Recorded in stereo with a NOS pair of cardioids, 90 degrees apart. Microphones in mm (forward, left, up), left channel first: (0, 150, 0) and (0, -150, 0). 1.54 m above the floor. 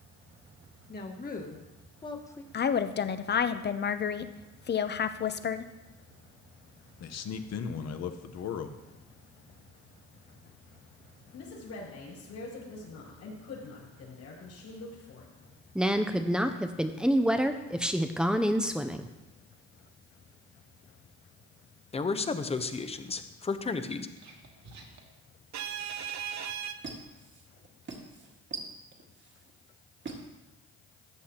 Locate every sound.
0.9 s a woman speaking: 30° left, 1.9 m; by 2.4 s 5° left, 1.0 m
2.5 s a woman speaking: 35° left, 0.7 m
7.0 s a man speaking: 60° left, 1.0 m
11.3 s a woman speaking: 65° left, 5 m
15.8 s a woman speaking: 5° right, 0.5 m
21.9 s a man speaking: 20° left, 0.8 m
24.2 s whispering: 65° right, 2.5 m
25.5 s a violin: 65° right, 0.7 m
26.8 s a squeak: 40° right, 1.8 m